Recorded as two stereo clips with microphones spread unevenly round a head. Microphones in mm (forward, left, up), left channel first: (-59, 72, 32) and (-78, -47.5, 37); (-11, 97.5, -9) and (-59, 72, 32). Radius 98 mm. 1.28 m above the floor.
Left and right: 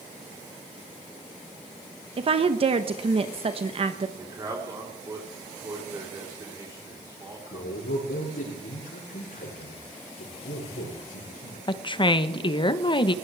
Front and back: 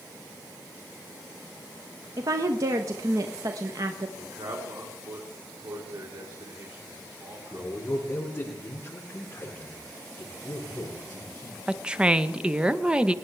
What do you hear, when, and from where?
2.2 s a woman speaking: 140° right, 1.0 m
4.2 s a man speaking: 160° right, 4 m
7.5 s a man speaking: 75° left, 9.5 m
11.7 s a woman speaking: 130° left, 1.2 m